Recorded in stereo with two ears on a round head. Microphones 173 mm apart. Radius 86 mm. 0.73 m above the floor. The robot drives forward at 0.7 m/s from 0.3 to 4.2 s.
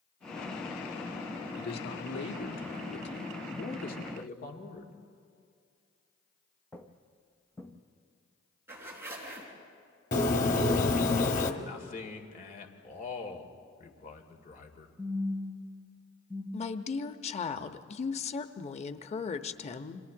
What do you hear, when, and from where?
1.6 s a man speaking: 50° left (ahead or behind), 1.6 m; by 4.9 s 45° left (ahead or behind), 1.8 m
6.7 s footsteps: 5° left (ahead or behind), 1.4 m; by 7.7 s 10° left (ahead or behind), 1.9 m
8.7 s a zipper: 15° right (ahead or behind), 3.5 m
10.1 s a bird: 40° left (ahead or behind), 1.4 m
11.6 s a man speaking: 40° left (ahead or behind), 2 m
15.0 s a phone buzzing: 10° left (ahead or behind), 4.5 m
16.5 s a woman speaking: 35° left (ahead or behind), 0.8 m